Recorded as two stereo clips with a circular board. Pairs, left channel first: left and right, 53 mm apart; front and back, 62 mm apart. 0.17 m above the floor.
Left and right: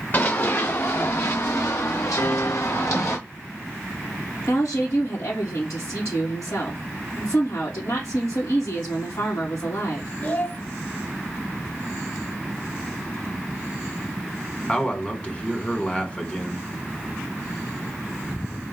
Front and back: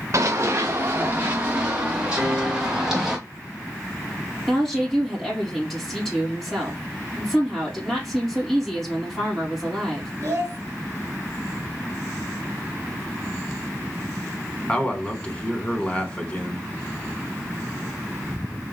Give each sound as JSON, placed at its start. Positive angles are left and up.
{"t": 0.1, "sound": "running footsteps", "azimuth_deg": 135, "distance_m": 1.6}
{"t": 2.2, "sound": "a piano", "azimuth_deg": 110, "distance_m": 4.0}
{"t": 4.5, "sound": "a woman speaking", "azimuth_deg": 90, "distance_m": 4.0}
{"t": 10.2, "sound": "a child speaking", "azimuth_deg": 135, "distance_m": 1.9}
{"t": 14.7, "sound": "a man speaking", "azimuth_deg": 45, "distance_m": 1.5}